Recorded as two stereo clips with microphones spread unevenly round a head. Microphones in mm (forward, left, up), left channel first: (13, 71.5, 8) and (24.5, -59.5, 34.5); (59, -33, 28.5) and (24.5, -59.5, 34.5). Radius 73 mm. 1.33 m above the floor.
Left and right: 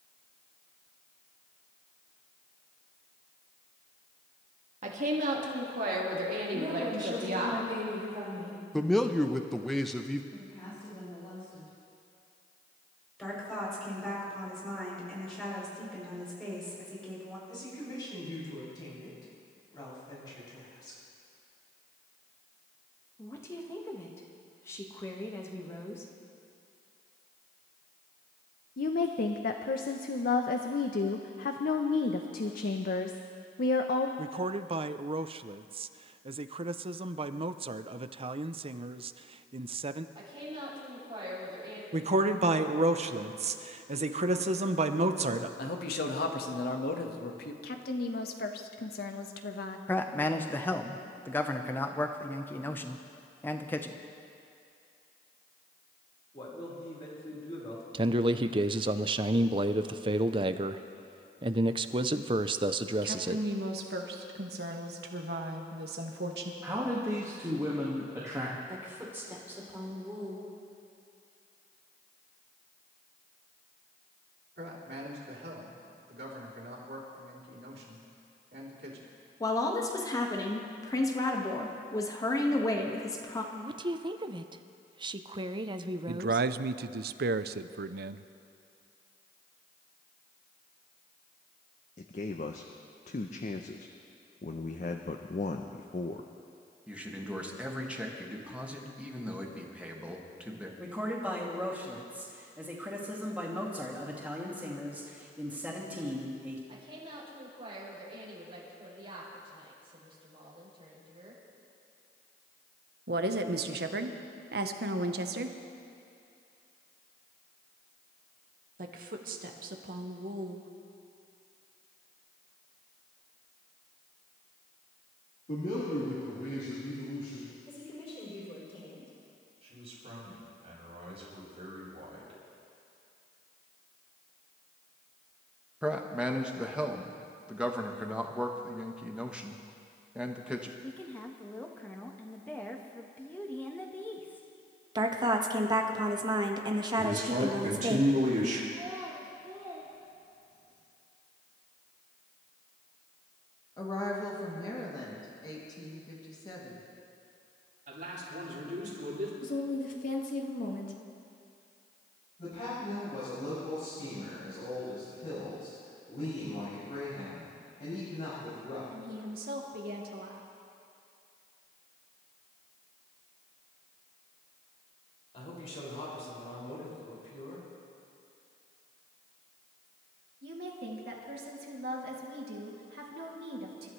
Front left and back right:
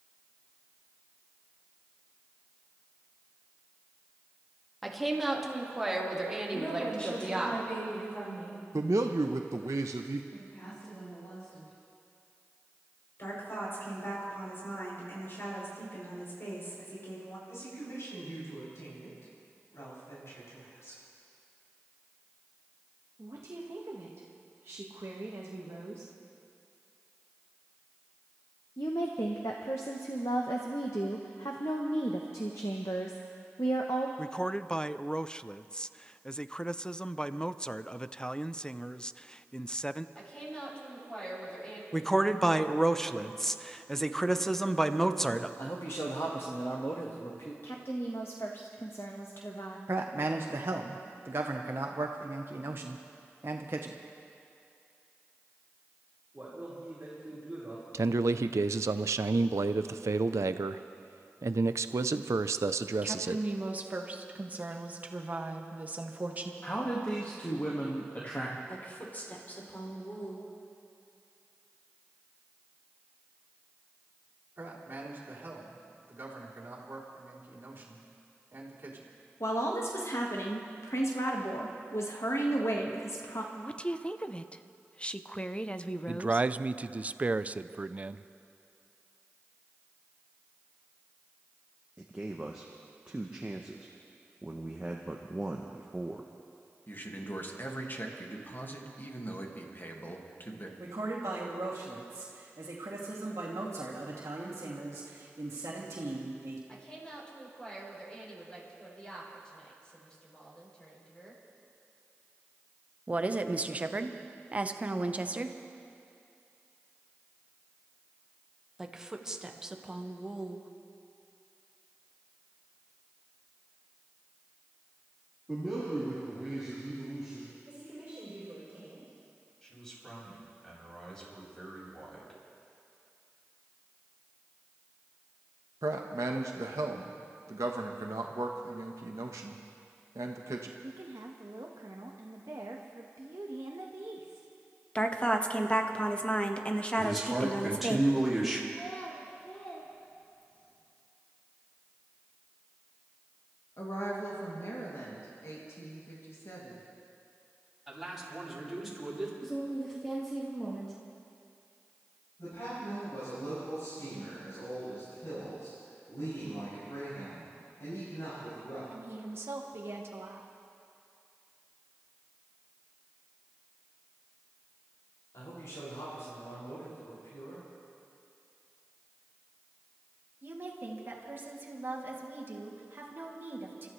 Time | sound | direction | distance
4.8 | a woman speaking | 50° right | 1.7 m
6.5 | a woman speaking | 25° right | 7 m
8.7 | a man speaking | 175° right | 0.7 m
10.3 | a woman speaking | 40° left | 3.5 m
13.2 | a woman speaking | 10° left | 7.5 m
17.5 | a woman speaking | 35° left | 7.5 m
23.2 | a woman speaking | 170° left | 1.5 m
28.8 | a woman speaking | 70° left | 0.8 m
34.2 | a man speaking | 35° right | 0.6 m
40.1 | a woman speaking | 30° right | 7 m
41.9 | a man speaking | 40° right | 0.9 m
45.6 | a man speaking | 90° left | 1.6 m
47.6 | a woman speaking | 95° left | 1.3 m
49.9 | a man speaking | 170° left | 0.9 m
56.3 | a man speaking | 150° left | 4.5 m
57.9 | a man speaking | 145° right | 0.5 m
63.0 | a woman speaking | 90° right | 1.9 m
66.6 | a man speaking | 15° right | 1.9 m
68.7 | a woman speaking | 10° right | 3.5 m
74.6 | a man speaking | 105° right | 3.5 m
79.4 | a woman speaking | 30° left | 1.6 m
83.5 | a woman speaking | 30° right | 0.7 m
86.1 | a man speaking | 80° right | 0.6 m
92.0 | a man speaking | 140° left | 0.7 m
96.9 | a man speaking | straight ahead | 2 m
100.8 | a man speaking | 165° right | 2.5 m
106.7 | a woman speaking | 30° right | 7 m
113.1 | a woman speaking | 85° right | 1.1 m
118.8 | a woman speaking | 65° right | 1.6 m
125.5 | a man speaking | 130° left | 3.5 m
127.7 | a woman speaking | 150° left | 4.5 m
129.6 | a man speaking | 40° right | 7.5 m
135.8 | a man speaking | 165° right | 1.1 m
140.8 | a woman speaking | 175° left | 1.3 m
144.9 | a woman speaking | 25° right | 1.5 m
147.0 | a man speaking | 55° right | 2.5 m
148.7 | a child speaking | 20° right | 3 m
153.8 | a woman speaking | 35° left | 2.5 m
157.9 | a man speaking | 55° right | 7 m
159.4 | a woman speaking | 125° left | 1.9 m
162.4 | a man speaking | 55° left | 7.5 m
168.9 | a woman speaking | 115° right | 1.4 m
175.3 | a man speaking | 50° left | 6 m
180.4 | a woman speaking | 105° right | 2.5 m